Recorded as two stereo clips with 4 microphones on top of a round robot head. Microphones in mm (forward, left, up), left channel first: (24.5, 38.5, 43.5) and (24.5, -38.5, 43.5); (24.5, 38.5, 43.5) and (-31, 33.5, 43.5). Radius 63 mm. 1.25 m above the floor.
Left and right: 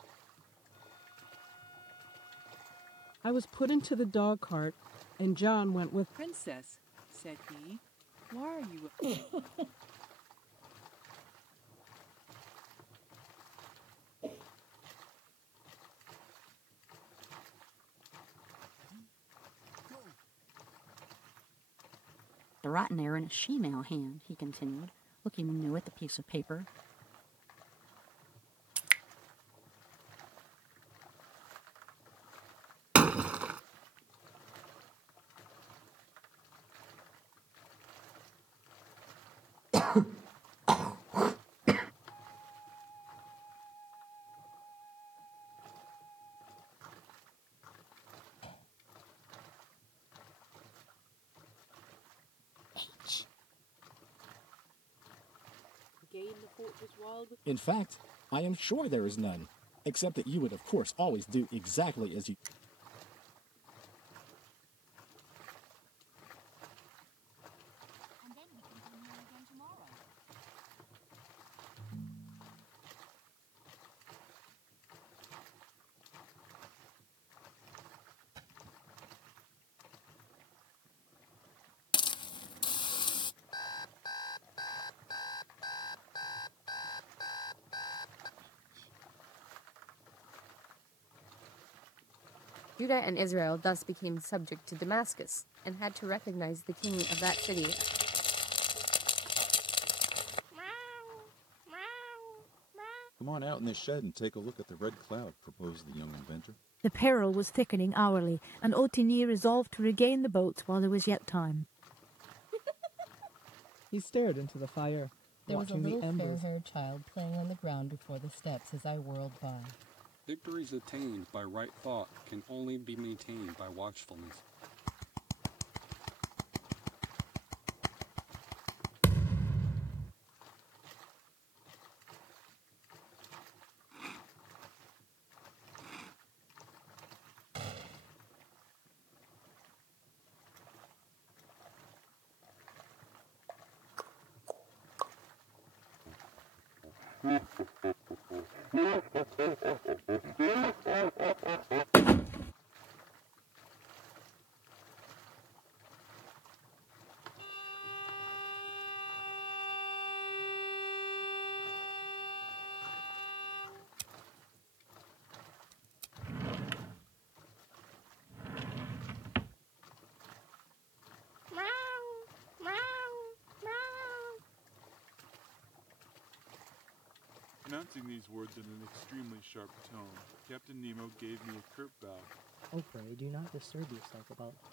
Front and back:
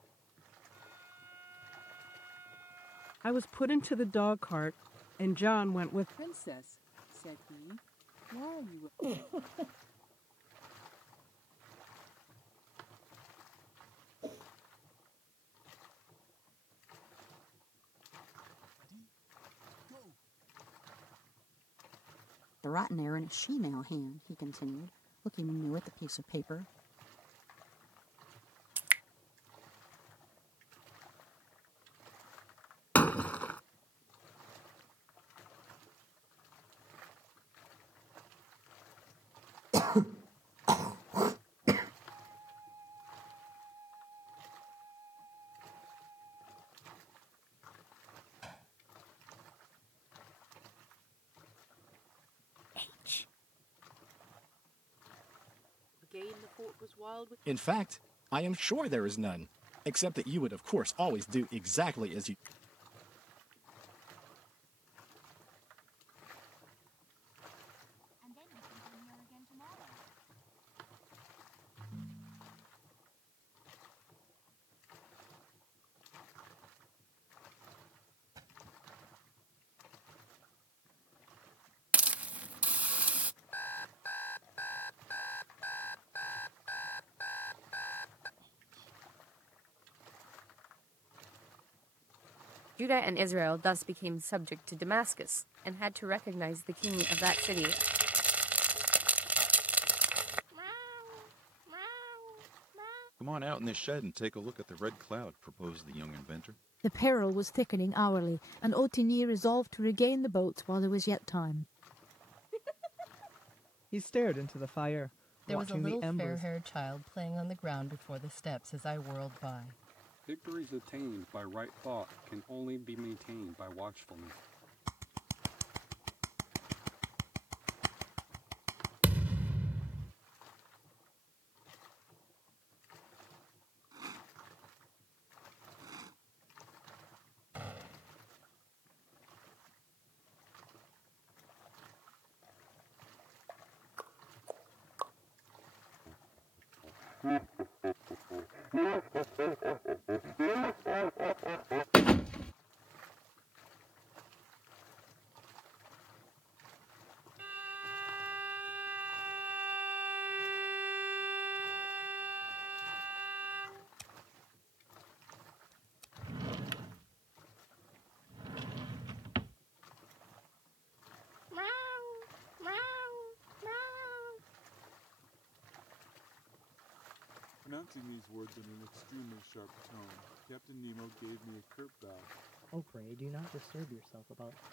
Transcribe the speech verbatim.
I was put into the dog cart, and John went with... Princess, said he, why are you... The rotten errand is she now hand, he continued, looking anew at the piece of paper. In fact, I am sure there is none, except that you would of course always do exactly as you... And then we can come here again tomorrow. Judah and Israel thus became subject to Damascus, and had to recognize the king of that city. Come on out in this shed and take a look at the red cloud, proposed the young inventor. The peril was thickening hourly, and Otini resolved to regain the boats while there was yet time. He stared into the fire, there watching the embers. There was a little fair-haired child playing on the ground before the steps as I whirled by. Victories attained by right thought can only be maintained by watchfulness. Pronouncing these words in an extremely sharp tone, Captain Nemo gave me a curt bow. Oh, pray, do not disturb yourself about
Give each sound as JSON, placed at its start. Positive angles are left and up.
{"t": 0.7, "sound": "a violin", "azimuth_deg": 135}
{"t": 3.2, "sound": "a woman speaking", "azimuth_deg": 65}
{"t": 6.2, "sound": "a woman speaking", "azimuth_deg": 10}
{"t": 9.0, "sound": "a giggle", "azimuth_deg": -110}
{"t": 14.2, "sound": "a whoosh", "azimuth_deg": -165}
{"t": 18.8, "sound": "a man speaking", "azimuth_deg": -145}
{"t": 22.6, "sound": "a woman speaking", "azimuth_deg": 20}
{"t": 28.8, "sound": "dripping", "azimuth_deg": -155}
{"t": 33.0, "sound": "breaking glass", "azimuth_deg": -40}
{"t": 39.7, "sound": "throat clearing", "azimuth_deg": -175}
{"t": 42.1, "sound": "a flute", "azimuth_deg": 155}
{"t": 48.4, "sound": "a gunshot", "azimuth_deg": 100}
{"t": 52.8, "sound": "whispering", "azimuth_deg": 55}
{"t": 56.0, "sound": "a woman speaking", "azimuth_deg": 110}
{"t": 57.5, "sound": "a man speaking", "azimuth_deg": 105}
{"t": 62.5, "sound": "a finger snap", "azimuth_deg": -60}
{"t": 68.2, "sound": "a woman speaking", "azimuth_deg": -85}
{"t": 71.8, "sound": "a ringtone", "azimuth_deg": 95}
{"t": 78.3, "sound": "a splash", "azimuth_deg": -140}
{"t": 81.9, "sound": "a hiss", "azimuth_deg": 120}
{"t": 83.5, "sound": "an alarm clock", "azimuth_deg": 60}
{"t": 88.4, "sound": "whispering", "azimuth_deg": -145}
{"t": 92.8, "sound": "a woman speaking", "azimuth_deg": 140}
{"t": 96.8, "sound": "frying", "azimuth_deg": 120}
{"t": 100.5, "sound": "a cat meowing", "azimuth_deg": -175}
{"t": 103.2, "sound": "a man speaking", "azimuth_deg": 120}
{"t": 106.8, "sound": "a woman speaking", "azimuth_deg": 30}
{"t": 112.5, "sound": "a giggle", "azimuth_deg": -75}
{"t": 113.9, "sound": "a woman speaking", "azimuth_deg": 75}
{"t": 115.5, "sound": "a woman speaking", "azimuth_deg": 85}
{"t": 120.3, "sound": "a man speaking", "azimuth_deg": -105}
{"t": 124.9, "sound": "a clap", "azimuth_deg": 150}
{"t": 129.0, "sound": "a thud", "azimuth_deg": 150}
{"t": 133.9, "sound": "a rattle", "azimuth_deg": 180}
{"t": 137.6, "sound": "a gunshot", "azimuth_deg": -105}
{"t": 143.5, "sound": "ticking", "azimuth_deg": -130}
{"t": 146.1, "sound": "laughter", "azimuth_deg": -95}
{"t": 151.9, "sound": "a thud", "azimuth_deg": 60}
{"t": 157.4, "sound": "a violin", "azimuth_deg": 125}
{"t": 164.0, "sound": "scissors", "azimuth_deg": -80}
{"t": 166.2, "sound": "a drawer", "azimuth_deg": -160}
{"t": 171.5, "sound": "a cat meowing", "azimuth_deg": -155}
{"t": 177.7, "sound": "a man speaking", "azimuth_deg": -20}
{"t": 182.7, "sound": "a man speaking", "azimuth_deg": -105}